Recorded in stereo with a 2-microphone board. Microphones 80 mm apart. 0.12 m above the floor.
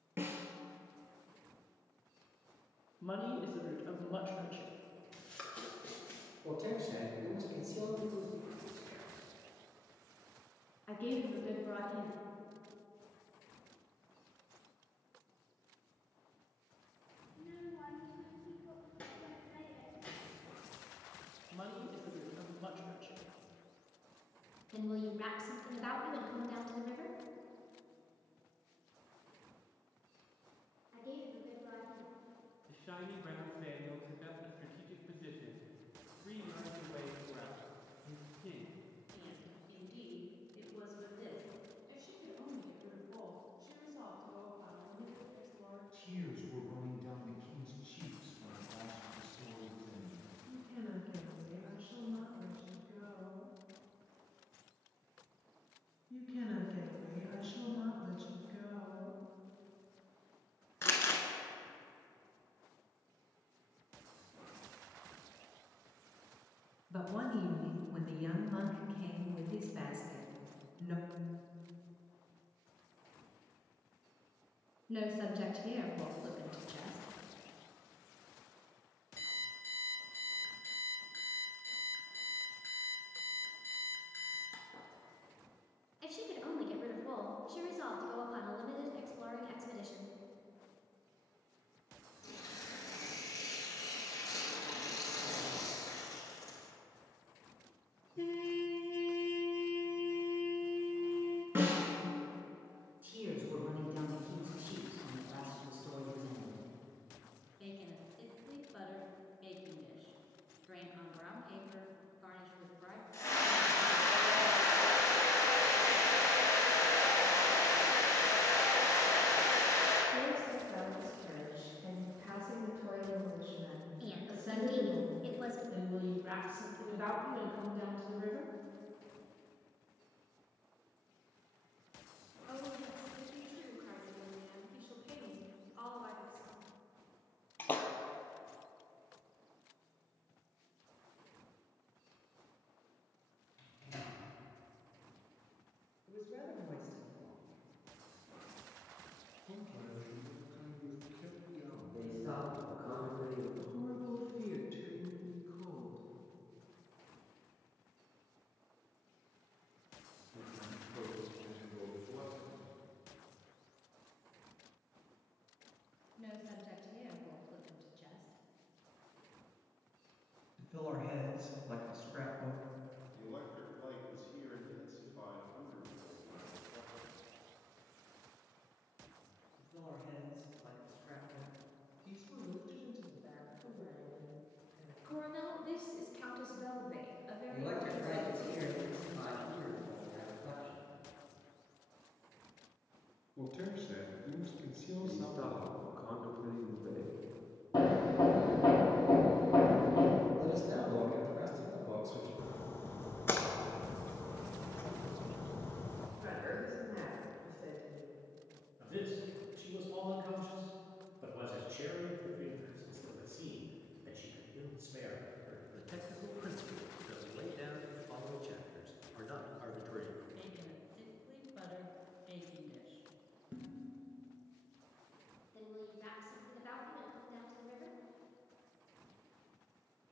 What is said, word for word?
Money is the root of much hardship. I gave him a good broad hint. Money is the root of much hardship. Then will you wrap something about you and come down to the river? I gave him a good broad hint. The shiny round sandal took up a strategic position, three yards away from the ground, his chin. And, indeed, it was with this. If she could only get rid of Wolf, she resolved to go upon a limited explorer. Tears were running down the king's cheeks when I asked the story of them. You cannot get away. I shall not let you go. You cannot get away. I shall not let you go. But one evening, when the young monk came with his basket, no, no subject here for flippant jest. If she could only get rid of Wolf, she resolved to go upon a limited exploring expedition. Tears were running down the king's cheeks when at last the story was ended. Bake in a thickly buttered baking dish. Drain on brown paper, garnish with bright. Tears set down his courage, and passing the toy Englishman, and ascended the moon. It was. Then will you wrap something about you and come down to the river? Oh, yes, if it be true, cried the young man, he shall pay me all I have sung. It was rather moist in the fall. Sometimes you look kind of kept down. They stopped for comically a horrible fear turned me cold. The French post and wrote blessings. No subject here for flippant jest. To fill our heads like a scrapbook. The electric light was here intensified hundredfold by reflection. To fill our heads like a scrapbook. These were lifted into the back of the wagon. And the Coronel, this is Countess Belvane, a very. The electric light was here intensified hundredfold by reflection. Voltaire said, "We must conceal something." Contemplating the bay. Let us now look at the rest of the books which. What on earth is the matter? He said to me. A bit. She was all unconscious, but was as chary of her fingers as though it seemed that she could ill spare them. The technical principles that we lay down in the following chapters are not arbitrary. Bake in a thickly buttered baking dish. Then will you wrap something about you and come down to the river?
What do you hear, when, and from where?
0.2 s a snare drum: 30° right (ahead or behind), 0.5 m
3.0 s a woman speaking: 20° left (ahead or behind), 1.1 m
5.1 s running footsteps: 5° left (ahead or behind), 1.9 m; by 6.3 s 40° left (ahead or behind), 1.9 m
6.4 s a man speaking: 50° right (ahead or behind), 2.5 m
8.0 s a man speaking: 40° left (ahead or behind), 1.5 m
10.9 s a woman speaking: 25° left (ahead or behind), 1.4 m
17.3 s a child speaking: 20° left (ahead or behind), 1.0 m
21.5 s a woman speaking: 5° right (ahead or behind), 1.1 m
24.7 s a woman speaking: 10° left (ahead or behind), 1.1 m
30.9 s a woman speaking: 35° right (ahead or behind), 1.7 m
32.7 s a man speaking: 20° left (ahead or behind), 1.1 m
39.1 s a woman speaking: 40° left (ahead or behind), 1.8 m
41.9 s a woman speaking: 60° right (ahead or behind), 2 m
45.9 s a man speaking: 15° left (ahead or behind), 2.0 m
50.5 s a woman speaking: 20° right (ahead or behind), 1.4 m
56.1 s a woman speaking: 5° left (ahead or behind), 1.8 m
60.8 s crumpling: 35° left (ahead or behind), 0.6 m
66.9 s a woman speaking: 10° right (ahead or behind), 1.2 m
74.9 s a woman speaking: 15° right (ahead or behind), 1.1 m
79.2 s an alarm clock: 40° left (ahead or behind), 1.1 m
86.0 s a woman speaking: centre (ahead or behind), 1.2 m
92.2 s tearing paper: 50° left (ahead or behind), 0.9 m
98.2 s a trumpet: 40° left (ahead or behind), 0.6 m
101.5 s a snare drum: 30° right (ahead or behind), 1.1 m
103.0 s a man speaking: 20° right (ahead or behind), 1.5 m
107.6 s a woman speaking: centre (ahead or behind), 1.2 m
113.1 s a scream: 40° left (ahead or behind), 1.9 m
120.1 s a woman speaking: 30° right (ahead or behind), 1.7 m
124.0 s a woman speaking: 5° right (ahead or behind), 1.1 m
125.7 s a woman speaking: 25° right (ahead or behind), 1.2 m
132.5 s a woman speaking: 20° right (ahead or behind), 1.3 m
137.6 s a splash: 25° left (ahead or behind), 0.5 m
143.6 s a microwave: 35° left (ahead or behind), 2 m
146.1 s a woman speaking: 30° left (ahead or behind), 1.7 m
149.5 s a man speaking: 10° right (ahead or behind), 1.5 m
151.9 s a man speaking: 30° right (ahead or behind), 1.9 m
153.6 s a woman speaking: 35° left (ahead or behind), 1.2 m
160.3 s a man speaking: 25° right (ahead or behind), 1.2 m
166.2 s a woman speaking: 5° left (ahead or behind), 1.6 m
170.6 s a man speaking: 5° right (ahead or behind), 1.5 m
173.2 s a man speaking: 30° left (ahead or behind), 1.6 m
179.6 s a man speaking: 35° left (ahead or behind), 2.0 m
182.1 s a woman speaking: 5° right (ahead or behind), 1.6 m
185.0 s a woman speaking: 10° left (ahead or behind), 1.5 m
187.5 s a man speaking: 20° left (ahead or behind), 1.8 m
193.4 s a man speaking: 10° left (ahead or behind), 1.6 m
195.0 s a man speaking: 10° left (ahead or behind), 1.1 m
197.7 s hammering: 60° left (ahead or behind), 1.2 m
200.4 s a man speaking: 45° right (ahead or behind), 2 m
202.4 s a splash: 30° left (ahead or behind), 0.5 m
206.2 s a woman speaking: 30° right (ahead or behind), 1.8 m
208.8 s a man speaking: 30° right (ahead or behind), 1.9 m
215.7 s a man speaking: centre (ahead or behind), 1.1 m
220.3 s a woman speaking: 5° right (ahead or behind), 1.3 m
223.5 s dishes clattering: 20° right (ahead or behind), 0.9 m
225.5 s a woman speaking: 35° left (ahead or behind), 1.7 m